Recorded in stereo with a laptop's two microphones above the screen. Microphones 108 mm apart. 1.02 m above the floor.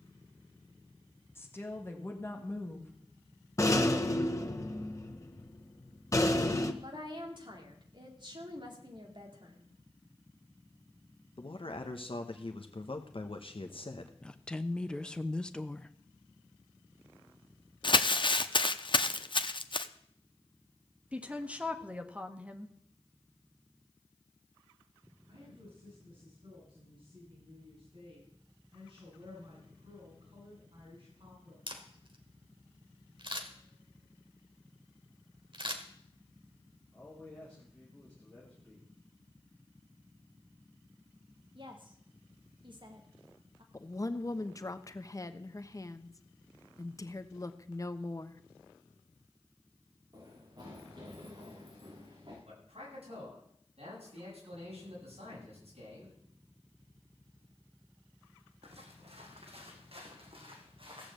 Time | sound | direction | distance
1.4 | a woman speaking | 20° left (ahead or behind) | 1.7 m
3.6 | a rattle | 30° left (ahead or behind) | 1.3 m
6.8 | a woman speaking | 50° right (ahead or behind) | 2 m
11.4 | a man speaking | 55° left (ahead or behind) | 1.0 m
14.2 | a woman speaking | 10° left (ahead or behind) | 0.9 m
17.8 | crumpling | 50° left (ahead or behind) | 0.7 m
21.1 | a woman speaking | 10° right (ahead or behind) | 1.0 m
25.3 | a woman speaking | 50° right (ahead or behind) | 7 m
31.7 | a camera shutter | 50° right (ahead or behind) | 1.4 m
36.9 | a man speaking | 10° left (ahead or behind) | 3.5 m
41.5 | a woman speaking | 50° right (ahead or behind) | 1.6 m
43.7 | a woman speaking | 30° left (ahead or behind) | 1.0 m
50.1 | running footsteps | 40° right (ahead or behind) | 5 m
52.5 | a man speaking | 70° right (ahead or behind) | 8.5 m
58.6 | footsteps | 70° right (ahead or behind) | 3 m